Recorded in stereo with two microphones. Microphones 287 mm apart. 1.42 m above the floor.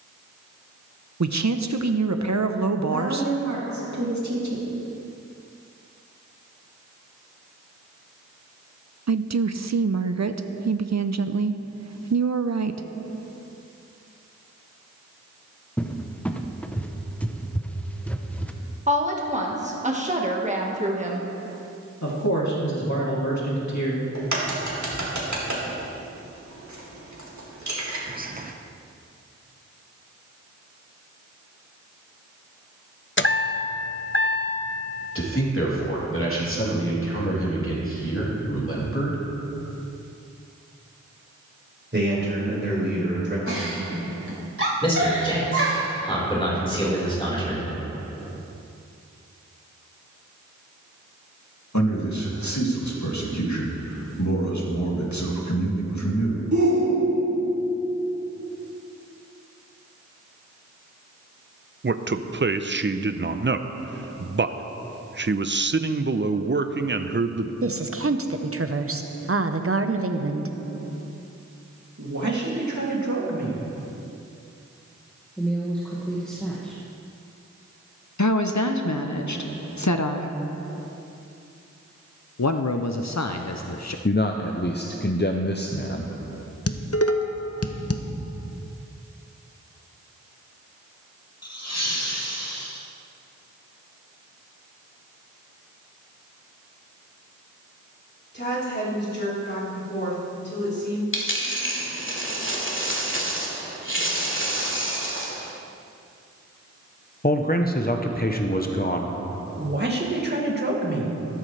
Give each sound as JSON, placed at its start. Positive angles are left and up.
{"t": 1.2, "sound": "a man speaking", "side_deg": -70, "distance_m": 0.8}
{"t": 2.9, "sound": "a woman speaking", "side_deg": -75, "distance_m": 2.5}
{"t": 9.1, "sound": "a woman speaking", "side_deg": -65, "distance_m": 0.5}
{"t": 15.8, "sound": "a cupboard door", "side_deg": 5, "distance_m": 0.7}
{"t": 18.9, "sound": "a woman speaking", "side_deg": -25, "distance_m": 1.5}
{"t": 22.0, "sound": "a man speaking", "side_deg": 75, "distance_m": 3.0}
{"t": 24.1, "sound": "a crack", "side_deg": -80, "distance_m": 2.5}
{"t": 28.1, "sound": "whispering", "side_deg": -30, "distance_m": 0.8}
{"t": 33.2, "sound": "a chime", "side_deg": 40, "distance_m": 0.7}
{"t": 35.1, "sound": "a man speaking", "side_deg": 45, "distance_m": 3.0}
{"t": 41.9, "sound": "a man speaking", "side_deg": -40, "distance_m": 5.5}
{"t": 43.5, "sound": "a giggle", "side_deg": -50, "distance_m": 3.0}
{"t": 44.8, "sound": "a man speaking", "side_deg": 20, "distance_m": 4.0}
{"t": 51.7, "sound": "a man speaking", "side_deg": 75, "distance_m": 2.5}
{"t": 56.5, "sound": "a shout", "side_deg": -85, "distance_m": 4.5}
{"t": 61.8, "sound": "a man speaking", "side_deg": -40, "distance_m": 0.6}
{"t": 67.6, "sound": "a woman speaking", "side_deg": -50, "distance_m": 0.8}
{"t": 72.0, "sound": "a man speaking", "side_deg": -75, "distance_m": 2.5}
{"t": 75.4, "sound": "a woman speaking", "side_deg": 5, "distance_m": 1.7}
{"t": 78.2, "sound": "a woman speaking", "side_deg": 80, "distance_m": 0.7}
{"t": 82.4, "sound": "a man speaking", "side_deg": 70, "distance_m": 0.5}
{"t": 84.0, "sound": "a man speaking", "side_deg": 35, "distance_m": 0.6}
{"t": 86.7, "sound": "dishes clattering", "side_deg": 55, "distance_m": 0.8}
{"t": 91.4, "sound": "laughter", "side_deg": 60, "distance_m": 0.8}
{"t": 98.3, "sound": "a woman speaking", "side_deg": 35, "distance_m": 4.0}
{"t": 101.1, "sound": "a dropped coin", "side_deg": 45, "distance_m": 1.9}
{"t": 107.2, "sound": "a man speaking", "side_deg": 30, "distance_m": 0.8}
{"t": 109.6, "sound": "a man speaking", "side_deg": -35, "distance_m": 2.0}